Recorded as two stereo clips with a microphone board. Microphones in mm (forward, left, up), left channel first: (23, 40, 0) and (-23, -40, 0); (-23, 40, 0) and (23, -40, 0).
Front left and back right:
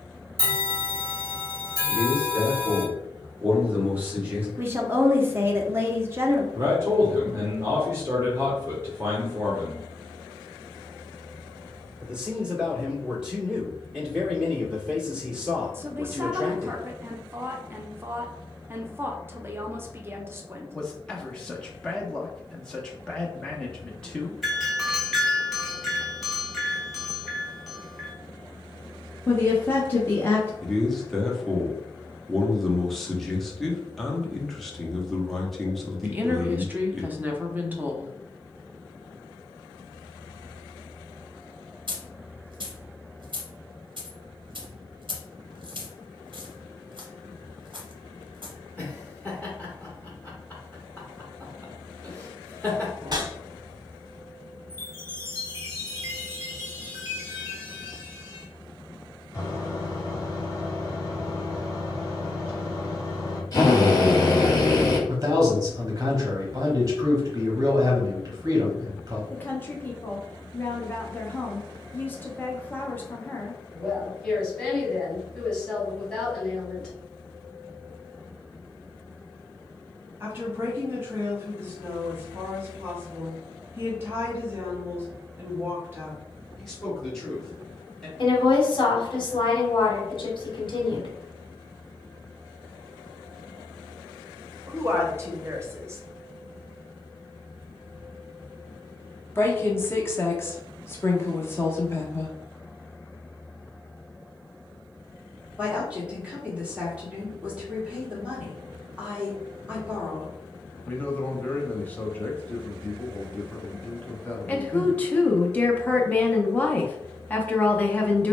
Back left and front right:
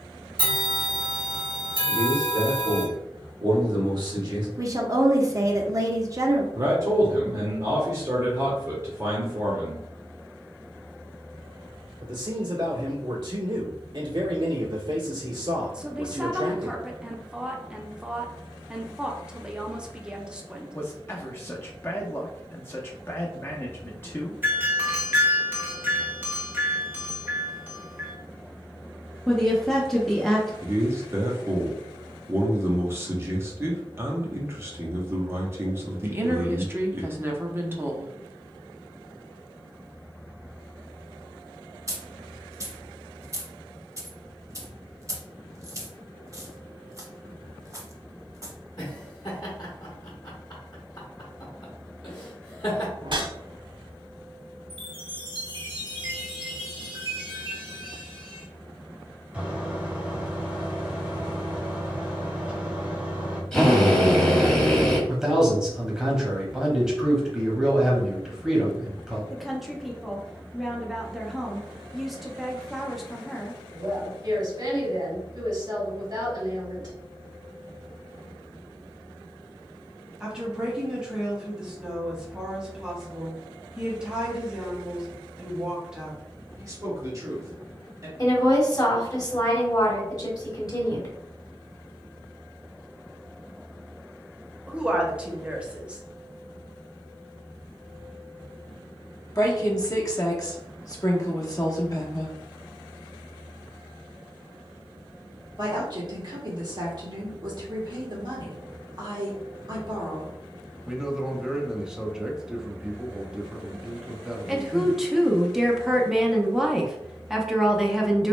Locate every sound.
0.4 s a bell: 70° right, 1.8 m
1.9 s a man speaking: 55° right, 1.3 m
4.6 s a woman speaking: 75° right, 0.7 m
6.5 s a man speaking: 80° right, 0.8 m
12.0 s a man speaking: 40° right, 1.6 m
15.7 s a woman speaking: 125° right, 0.6 m
20.7 s a man speaking: 130° left, 0.6 m
24.4 s a doorbell: 30° right, 1.1 m
29.3 s a woman speaking: 40° left, 0.7 m
30.6 s a man speaking: 25° right, 0.7 m
36.0 s a woman speaking: 80° right, 0.6 m
41.9 s a dropped coin: 110° right, 0.7 m
48.8 s laughter: 130° left, 1.0 m
53.0 s a whoosh: 85° right, 0.7 m
54.7 s a chime: 65° right, 1.4 m
59.3 s a microwave: 10° left, 1.3 m
63.5 s a drill: 40° left, 1.5 m
65.1 s a man speaking: 140° right, 0.9 m
69.3 s a woman speaking: 30° left, 0.8 m
73.7 s a woman speaking: 25° right, 1.9 m
80.2 s a woman speaking: 130° right, 1.2 m
86.6 s a man speaking: 20° right, 1.5 m
88.2 s a woman speaking: 80° left, 1.4 m
94.7 s a woman speaking: 125° right, 0.8 m
99.3 s a woman speaking: 105° left, 0.9 m
105.6 s a woman speaking: 45° right, 1.6 m
110.8 s a man speaking: 15° left, 0.7 m
114.5 s a woman speaking: 20° left, 0.6 m